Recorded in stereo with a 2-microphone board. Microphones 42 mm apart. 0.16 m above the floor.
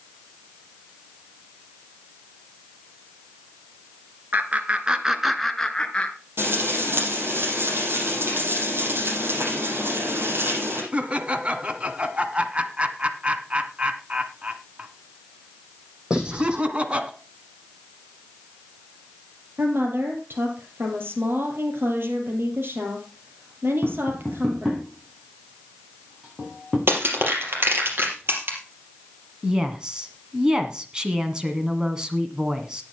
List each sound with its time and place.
4.3 s laughter: 40° right (ahead or behind), 1.9 m; by 6.2 s 35° left (ahead or behind), 2.0 m
6.4 s frying: 70° right (ahead or behind), 6 m
10.9 s laughter: 30° right (ahead or behind), 1.3 m
16.1 s writing: 20° right (ahead or behind), 8.5 m
19.6 s a woman speaking: 65° right (ahead or behind), 3.5 m
23.8 s tapping: 5° right (ahead or behind), 5.5 m
26.9 s crushing: 65° right (ahead or behind), 4 m
29.4 s a woman speaking: 20° right (ahead or behind), 1.7 m